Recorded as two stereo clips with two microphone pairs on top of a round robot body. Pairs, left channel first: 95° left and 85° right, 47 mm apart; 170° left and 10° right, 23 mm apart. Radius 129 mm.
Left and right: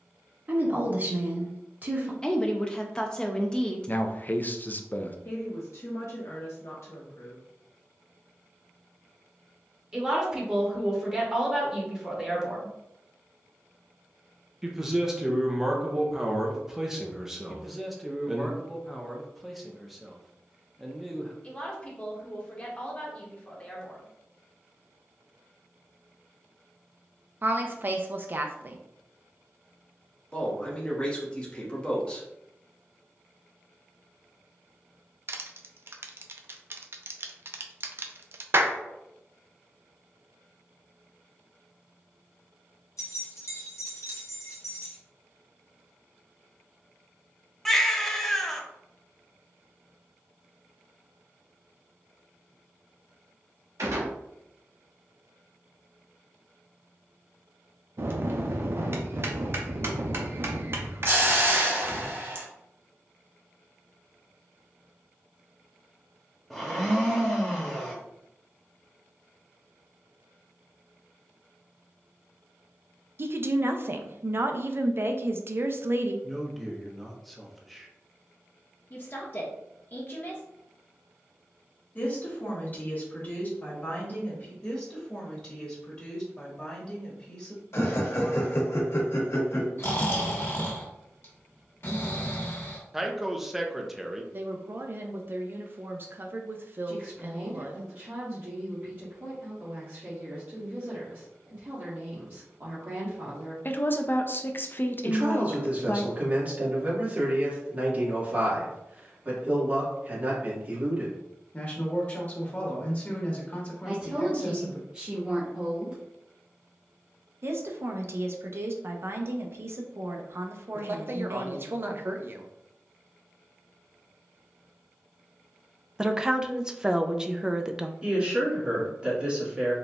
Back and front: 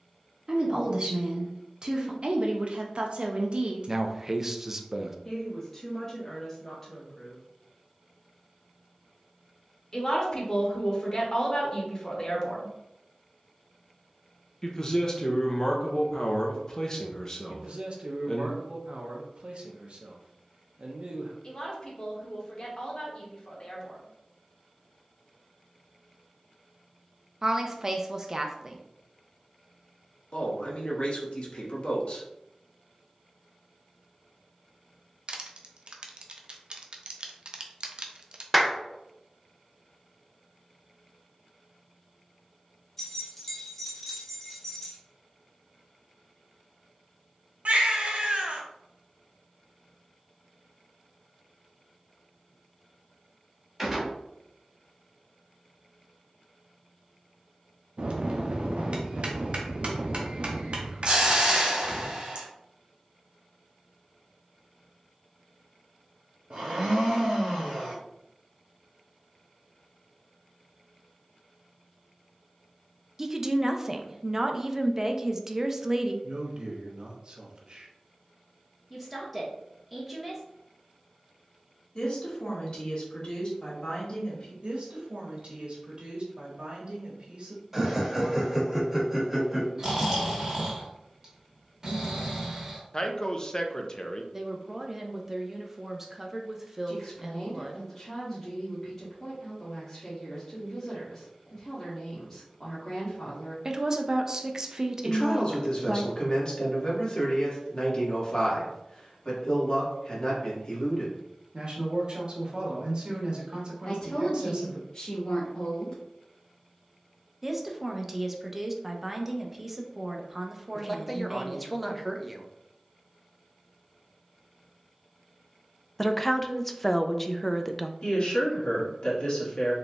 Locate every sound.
0.5 s a woman speaking: 65° right, 1.1 m
2.2 s a woman speaking: 25° left, 0.6 m
3.9 s a man speaking: 70° left, 0.6 m
5.2 s a woman speaking: 105° left, 1.0 m
9.9 s a woman speaking: 155° right, 1.7 m
14.6 s a man speaking: 160° right, 0.8 m
17.5 s a man speaking: straight ahead, 0.7 m
21.4 s a woman speaking: 155° left, 1.6 m
27.4 s a woman speaking: 85° right, 0.6 m
30.3 s a man speaking: 160° left, 1.3 m
35.3 s crushing: 60° right, 0.6 m
38.5 s a clap: 105° right, 0.7 m
43.0 s keys jangling: 100° left, 1.2 m
47.6 s a baby crying: 10° left, 0.7 m
53.8 s a gunshot: 90° right, 1.2 m
58.0 s a bell: 45° right, 0.5 m
61.0 s a hiss: 50° right, 1.1 m
66.5 s a blender: 10° left, 0.6 m
73.2 s a woman speaking: 85° right, 0.6 m
76.2 s a man speaking: straight ahead, 0.8 m
78.9 s a woman speaking: 95° left, 1.2 m
82.0 s a woman speaking: 140° left, 1.7 m
84.6 s a woman speaking: 30° left, 1.3 m
87.7 s laughter: 70° left, 1.4 m
89.8 s snoring: 60° left, 1.3 m
92.9 s a man speaking: 165° right, 0.7 m
94.3 s a woman speaking: 90° right, 0.6 m
96.9 s a woman speaking: 125° right, 1.7 m
103.7 s a woman speaking: 55° left, 0.6 m
105.0 s a man speaking: 140° right, 1.9 m
111.5 s a man speaking: 45° left, 1.3 m
113.8 s a woman speaking: 150° right, 1.0 m
117.4 s a woman speaking: 95° right, 0.8 m
120.7 s a man speaking: 110° right, 0.7 m
126.0 s a woman speaking: 140° right, 0.6 m
128.0 s a woman speaking: 150° right, 1.9 m